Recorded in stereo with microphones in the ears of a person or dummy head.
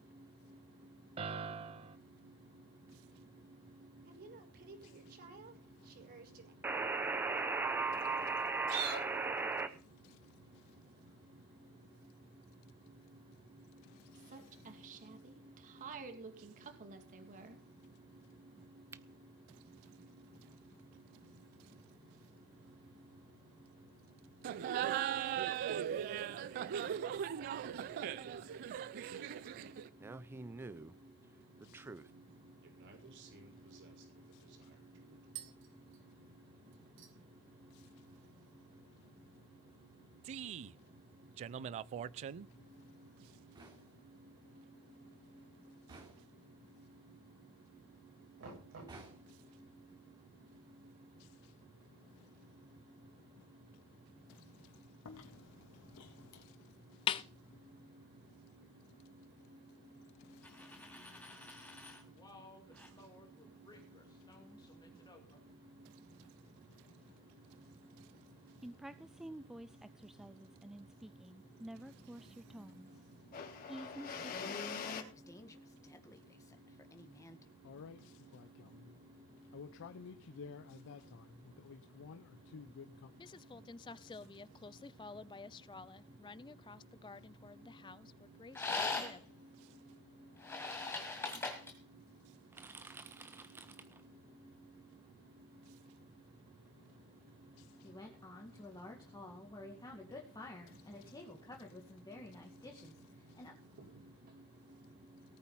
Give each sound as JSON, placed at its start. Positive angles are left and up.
{"t": 1.2, "sound": "a piano", "side_deg": -35, "distance_m": 1.3}
{"t": 4.0, "sound": "a woman speaking", "side_deg": -55, "distance_m": 5.5}
{"t": 6.6, "sound": "a buzzer", "side_deg": -10, "distance_m": 0.7}
{"t": 8.7, "sound": "a shout", "side_deg": -85, "distance_m": 9.5}
{"t": 14.2, "sound": "a woman speaking", "side_deg": -45, "distance_m": 2.5}
{"t": 18.9, "sound": "a finger snap", "side_deg": -15, "distance_m": 0.6}
{"t": 24.4, "sound": "laughter", "side_deg": -40, "distance_m": 0.6}
{"t": 30.0, "sound": "a man speaking", "side_deg": -15, "distance_m": 0.7}
{"t": 32.6, "sound": "a man speaking", "side_deg": -70, "distance_m": 6.0}
{"t": 35.4, "sound": "tapping", "side_deg": -70, "distance_m": 4.0}
{"t": 40.2, "sound": "a man speaking", "side_deg": -35, "distance_m": 0.6}
{"t": 43.5, "sound": "knocking", "side_deg": -25, "distance_m": 3.0}
{"t": 48.4, "sound": "knocking", "side_deg": -70, "distance_m": 9.0}
{"t": 55.0, "sound": "chewing", "side_deg": 70, "distance_m": 3.0}
{"t": 57.1, "sound": "a snare drum", "side_deg": 25, "distance_m": 0.6}
{"t": 60.4, "sound": "a dropped coin", "side_deg": 5, "distance_m": 2.5}
{"t": 62.1, "sound": "a woman speaking", "side_deg": 20, "distance_m": 2.5}
{"t": 68.6, "sound": "a woman speaking", "side_deg": -5, "distance_m": 0.6}
{"t": 73.3, "sound": "a blender", "side_deg": 40, "distance_m": 3.0}
{"t": 75.1, "sound": "a woman speaking", "side_deg": 10, "distance_m": 1.8}
{"t": 77.6, "sound": "a man speaking", "side_deg": 60, "distance_m": 0.8}
{"t": 83.2, "sound": "a woman speaking", "side_deg": 20, "distance_m": 0.8}
{"t": 88.5, "sound": "a rattle", "side_deg": 10, "distance_m": 1.8}
{"t": 92.5, "sound": "crushing", "side_deg": -10, "distance_m": 1.2}
{"t": 97.8, "sound": "a woman speaking", "side_deg": 20, "distance_m": 2.5}
{"t": 103.6, "sound": "a crack", "side_deg": -50, "distance_m": 5.5}